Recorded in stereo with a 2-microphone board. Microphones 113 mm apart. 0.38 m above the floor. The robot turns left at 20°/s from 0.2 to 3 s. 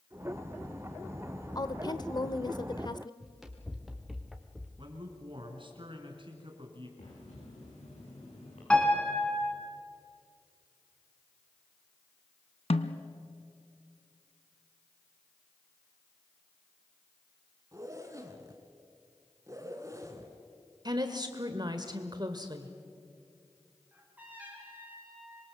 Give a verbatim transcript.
All the pent loneliness of the past. When lukewarm, stir in a teacup of yeast. Kenneth scrutinized him closely.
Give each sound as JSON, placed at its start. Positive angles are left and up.
{"t": 1.6, "sound": "a woman speaking", "side_deg": 35, "distance_m": 1.0}
{"t": 3.2, "sound": "running footsteps", "side_deg": 0, "distance_m": 3.5}
{"t": 4.8, "sound": "a man speaking", "side_deg": -50, "distance_m": 3.5}
{"t": 7.0, "sound": "breathing", "side_deg": 85, "distance_m": 8.0}
{"t": 8.7, "sound": "a piano", "side_deg": 10, "distance_m": 2.5}
{"t": 12.7, "sound": "a snare drum", "side_deg": 65, "distance_m": 0.9}
{"t": 17.7, "sound": "a zipper", "side_deg": -30, "distance_m": 2.0}
{"t": 20.9, "sound": "a woman speaking", "side_deg": -40, "distance_m": 1.3}
{"t": 23.9, "sound": "a trumpet", "side_deg": -15, "distance_m": 5.0}